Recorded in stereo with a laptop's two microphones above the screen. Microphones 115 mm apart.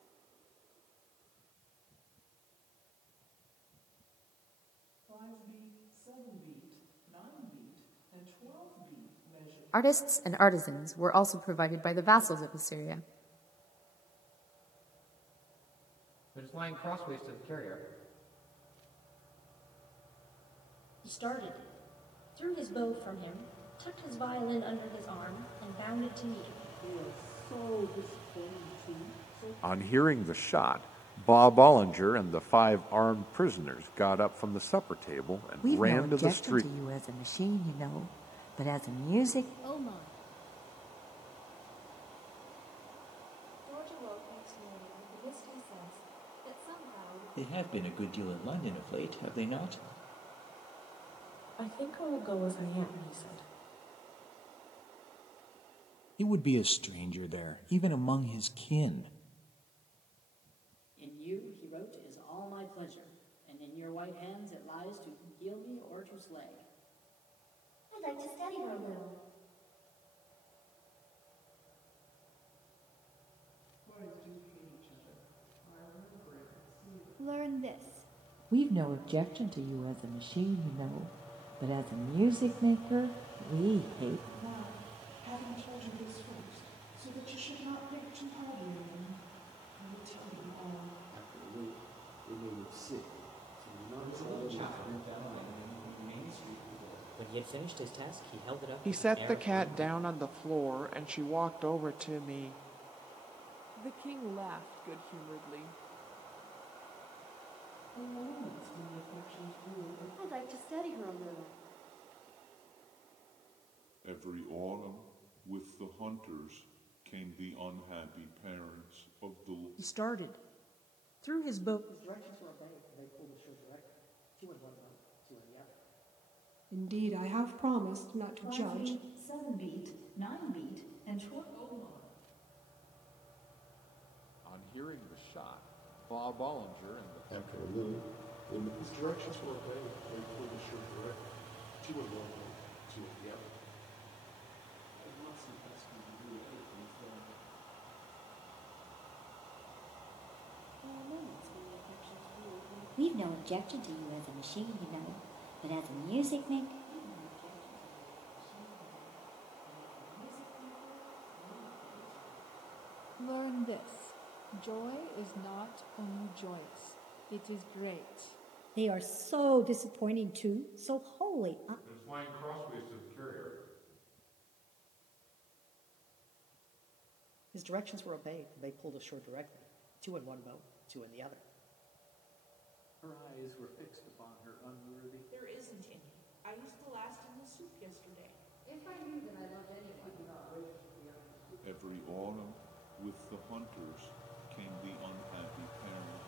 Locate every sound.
5.1 s a woman speaking: 50° right (ahead or behind), 6 m
9.7 s a woman speaking: 25° left (ahead or behind), 0.6 m
16.4 s a man speaking: 35° left (ahead or behind), 6 m
21.0 s a woman speaking: 40° left (ahead or behind), 4.5 m
26.8 s a woman speaking: 50° left (ahead or behind), 2.5 m
29.6 s a man speaking: 20° left (ahead or behind), 0.5 m
35.6 s a woman speaking: 25° left (ahead or behind), 0.8 m
39.6 s a woman speaking: 40° left (ahead or behind), 0.6 m
43.7 s a woman speaking: 40° right (ahead or behind), 3.5 m
47.4 s a man speaking: 55° left (ahead or behind), 1.6 m
51.6 s a woman speaking: 40° left (ahead or behind), 4 m
56.2 s a man speaking: 55° left (ahead or behind), 0.6 m
61.0 s a man speaking: 75° left (ahead or behind), 3 m
67.9 s a woman speaking: 80° left, 7 m
73.9 s a woman speaking: 75° left (ahead or behind), 8.5 m
77.2 s a woman speaking: 70° right (ahead or behind), 1.4 m
78.5 s a woman speaking: 40° right (ahead or behind), 0.8 m
84.3 s a woman speaking: 65° right (ahead or behind), 9 m
91.1 s a man speaking: 30° right (ahead or behind), 2.5 m
94.0 s a man speaking: 60° right (ahead or behind), 10 m
97.2 s a man speaking: 45° right (ahead or behind), 2.5 m
98.8 s a woman speaking: 10° right (ahead or behind), 1.1 m
103.8 s a woman speaking: 15° right (ahead or behind), 1.2 m
108.0 s a woman speaking: 50° left (ahead or behind), 7 m
110.2 s a woman speaking: 10° right (ahead or behind), 2 m
114.0 s a man speaking: 70° right (ahead or behind), 1.8 m
119.8 s a woman speaking: 25° left (ahead or behind), 0.7 m
121.9 s a man speaking: 50° left (ahead or behind), 2.5 m
126.7 s a woman speaking: 65° right (ahead or behind), 1.9 m
128.4 s a woman speaking: 85° left, 5.5 m
131.5 s a woman speaking: 65° left (ahead or behind), 10 m
134.4 s a man speaking: 45° left (ahead or behind), 1.6 m
137.3 s a man speaking: 45° left (ahead or behind), 3 m
138.8 s a man speaking: 70° left (ahead or behind), 3 m
144.9 s a man speaking: 85° right, 7.5 m
150.8 s a woman speaking: 70° right (ahead or behind), 2.5 m
153.0 s a woman speaking: 55° right (ahead or behind), 1.6 m
156.8 s a woman speaking: 45° right (ahead or behind), 9 m
163.2 s a woman speaking: 45° left (ahead or behind), 1.2 m
168.8 s a woman speaking: 70° right (ahead or behind), 1.0 m
171.8 s a man speaking: 5° left (ahead or behind), 9 m
177.5 s a man speaking: 70° right (ahead or behind), 1.2 m
183.0 s a man speaking: 25° left (ahead or behind), 2.5 m
185.3 s a woman speaking: 75° right (ahead or behind), 4 m
188.7 s a woman speaking: 35° left (ahead or behind), 4.5 m
190.0 s a man speaking: 5° right (ahead or behind), 7.5 m
191.6 s a man speaking: 70° right (ahead or behind), 1.4 m